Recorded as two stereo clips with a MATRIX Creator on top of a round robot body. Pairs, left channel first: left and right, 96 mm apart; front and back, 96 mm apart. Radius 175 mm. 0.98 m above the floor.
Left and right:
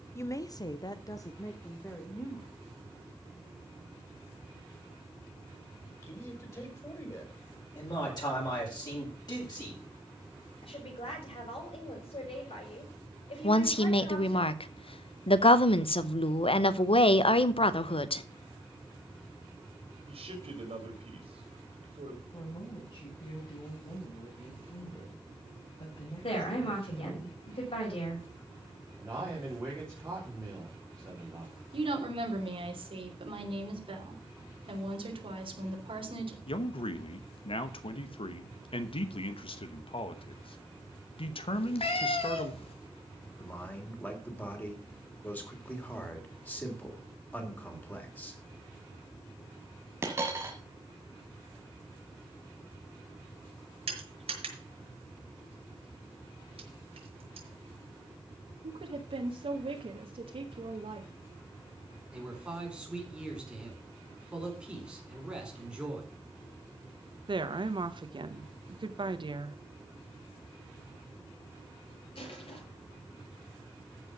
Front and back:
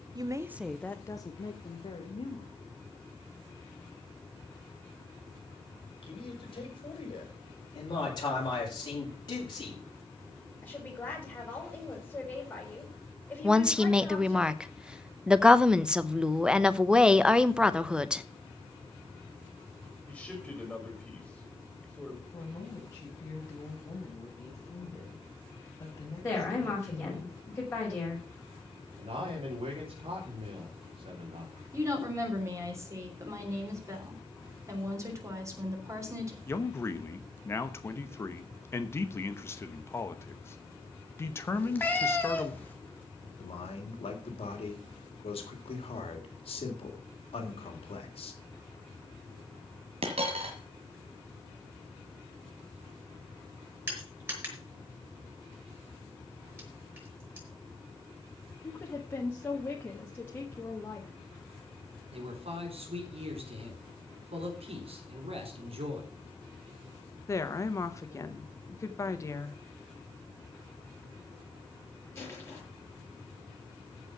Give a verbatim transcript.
You may say that doesn't make them very new. Give you to take for you. In my time I have seen Dibsy. I should be glad to have all England surveyed by you. If you Once he made the remark, the governments of Lu and of Wei are in brotherhood. He shifted another piece. For, for a moment she feared the old woman would be offended. But the next There, I'm off again. Goodbye, dear. And I am in Wiggett's cotton mill, said another. You don't remember me, I see, but my name is Bell. And once or twice when the parsonage... Young Greeley, now twenty-three, and deeply interested in politics, determined to start a... The mind, like the body, grows quickly hard, simple, uncomplex. Who could have been so wicked as to take your life? They were five sweet years to him, full of peace and rest and joy. There, I am off again. Goodbye, dear.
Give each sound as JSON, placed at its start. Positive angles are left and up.
{"t": 0.1, "sound": "a woman speaking", "azimuth_deg": 145, "distance_m": 1.2}
{"t": 6.0, "sound": "a man speaking", "azimuth_deg": 30, "distance_m": 6.0}
{"t": 7.8, "sound": "a man speaking", "azimuth_deg": 45, "distance_m": 7.5}
{"t": 10.6, "sound": "a woman speaking", "azimuth_deg": 70, "distance_m": 6.5}
{"t": 13.4, "sound": "a woman speaking", "azimuth_deg": 100, "distance_m": 1.1}
{"t": 20.1, "sound": "a man speaking", "azimuth_deg": -85, "distance_m": 3.0}
{"t": 22.3, "sound": "a woman speaking", "azimuth_deg": 55, "distance_m": 7.0}
{"t": 26.2, "sound": "a woman speaking", "azimuth_deg": 60, "distance_m": 6.0}
{"t": 29.0, "sound": "a man speaking", "azimuth_deg": -160, "distance_m": 3.5}
{"t": 31.7, "sound": "a woman speaking", "azimuth_deg": -120, "distance_m": 3.5}
{"t": 36.5, "sound": "a man speaking", "azimuth_deg": 65, "distance_m": 1.1}
{"t": 41.5, "sound": "a cat meowing", "azimuth_deg": 70, "distance_m": 1.2}
{"t": 43.4, "sound": "a man speaking", "azimuth_deg": 15, "distance_m": 3.5}
{"t": 50.0, "sound": "a dropped coin", "azimuth_deg": -160, "distance_m": 1.4}
{"t": 53.9, "sound": "crushing", "azimuth_deg": -115, "distance_m": 5.5}
{"t": 58.6, "sound": "a woman speaking", "azimuth_deg": -70, "distance_m": 1.4}
{"t": 62.1, "sound": "a man speaking", "azimuth_deg": -170, "distance_m": 4.5}
{"t": 67.3, "sound": "a woman speaking", "azimuth_deg": -60, "distance_m": 1.2}
{"t": 72.2, "sound": "crushing", "azimuth_deg": 60, "distance_m": 7.0}